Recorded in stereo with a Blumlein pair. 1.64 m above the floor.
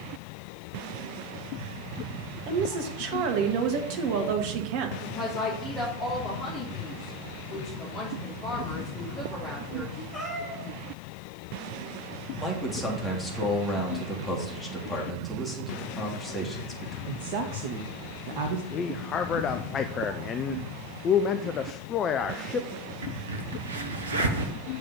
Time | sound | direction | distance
2.5 | a woman speaking | 45° right | 1.7 m
5.0 | a woman speaking | 25° left | 4 m
10.1 | a cat meowing | 15° left | 3.5 m
12.4 | a man speaking | 10° left | 3 m
17.1 | a woman speaking | 45° right | 1.1 m
18.7 | a man speaking | 25° left | 0.7 m
23.0 | a crack | 65° right | 1.2 m